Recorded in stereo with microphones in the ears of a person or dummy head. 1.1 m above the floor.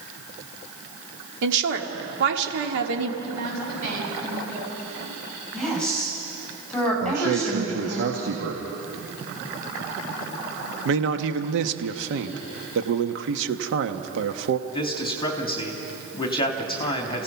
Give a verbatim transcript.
In short, why should I have any... Yes, there are ever so many... This housekeeper. May not even this be a feint that will increase your triumph by a four... This discrepancy, which at the time had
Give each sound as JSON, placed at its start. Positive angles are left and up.
{"t": 1.4, "sound": "a woman speaking", "side_deg": -70, "distance_m": 2.0}
{"t": 3.2, "sound": "a woman speaking", "side_deg": -80, "distance_m": 8.0}
{"t": 5.5, "sound": "a woman speaking", "side_deg": 5, "distance_m": 7.0}
{"t": 7.0, "sound": "a man speaking", "side_deg": -55, "distance_m": 1.7}
{"t": 10.8, "sound": "a man speaking", "side_deg": -70, "distance_m": 1.2}
{"t": 14.7, "sound": "a man speaking", "side_deg": 30, "distance_m": 2.0}